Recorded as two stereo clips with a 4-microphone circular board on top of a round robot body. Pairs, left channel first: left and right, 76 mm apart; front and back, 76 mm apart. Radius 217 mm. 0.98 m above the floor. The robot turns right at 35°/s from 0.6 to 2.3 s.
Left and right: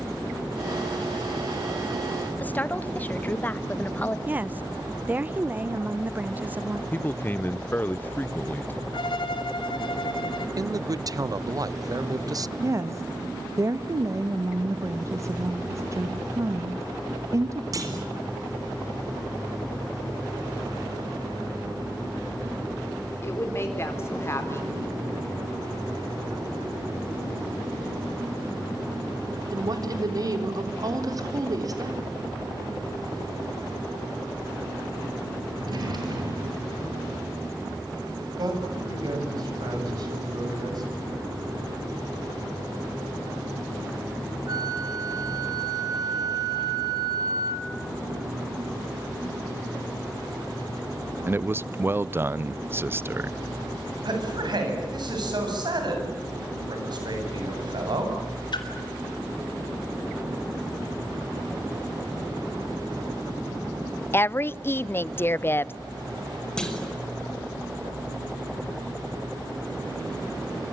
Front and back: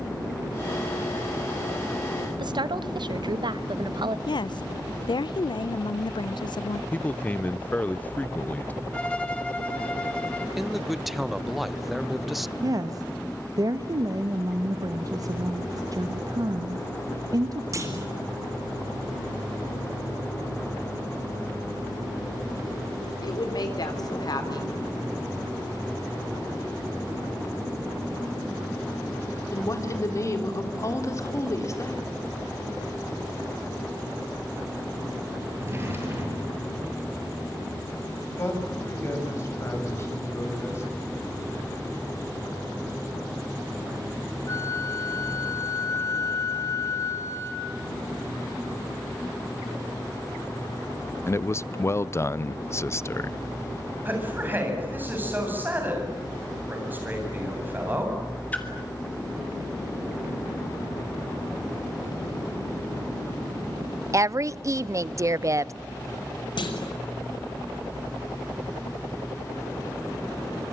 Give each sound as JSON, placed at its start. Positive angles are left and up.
{"t": 2.4, "sound": "a woman speaking", "azimuth_deg": 160, "distance_m": 1.4}
{"t": 4.3, "sound": "a woman speaking", "azimuth_deg": -20, "distance_m": 0.6}
{"t": 6.9, "sound": "a man speaking", "azimuth_deg": 50, "distance_m": 0.9}
{"t": 8.9, "sound": "a violin", "azimuth_deg": 75, "distance_m": 1.1}
{"t": 10.6, "sound": "a man speaking", "azimuth_deg": -95, "distance_m": 0.8}
{"t": 12.6, "sound": "a woman speaking", "azimuth_deg": -140, "distance_m": 1.2}
{"t": 17.7, "sound": "a clunk", "azimuth_deg": -130, "distance_m": 4.0}
{"t": 23.2, "sound": "a woman speaking", "azimuth_deg": 35, "distance_m": 4.0}
{"t": 29.5, "sound": "a woman speaking", "azimuth_deg": -50, "distance_m": 4.0}
{"t": 35.5, "sound": "a drawer", "azimuth_deg": -120, "distance_m": 8.0}
{"t": 38.4, "sound": "a man speaking", "azimuth_deg": -55, "distance_m": 7.5}
{"t": 44.5, "sound": "a flute", "azimuth_deg": -55, "distance_m": 3.5}
{"t": 51.3, "sound": "a man speaking", "azimuth_deg": -40, "distance_m": 0.7}
{"t": 54.0, "sound": "a man speaking", "azimuth_deg": -115, "distance_m": 8.5}
{"t": 58.5, "sound": "a splash", "azimuth_deg": 70, "distance_m": 4.0}
{"t": 64.1, "sound": "a woman speaking", "azimuth_deg": 145, "distance_m": 0.7}
{"t": 66.6, "sound": "a clunk", "azimuth_deg": 10, "distance_m": 4.5}